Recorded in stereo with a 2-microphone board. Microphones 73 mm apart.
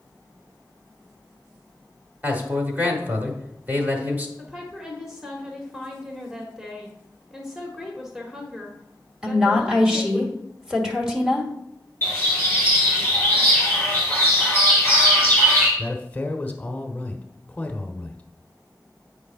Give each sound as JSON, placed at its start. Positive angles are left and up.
{"t": 2.2, "sound": "a man speaking", "side_deg": -20, "distance_m": 1.4}
{"t": 4.4, "sound": "a woman speaking", "side_deg": -5, "distance_m": 1.2}
{"t": 9.2, "sound": "a woman speaking", "side_deg": -5, "distance_m": 1.3}
{"t": 12.0, "sound": "a bird", "side_deg": 20, "distance_m": 3.5}
{"t": 15.8, "sound": "a man speaking", "side_deg": 20, "distance_m": 1.0}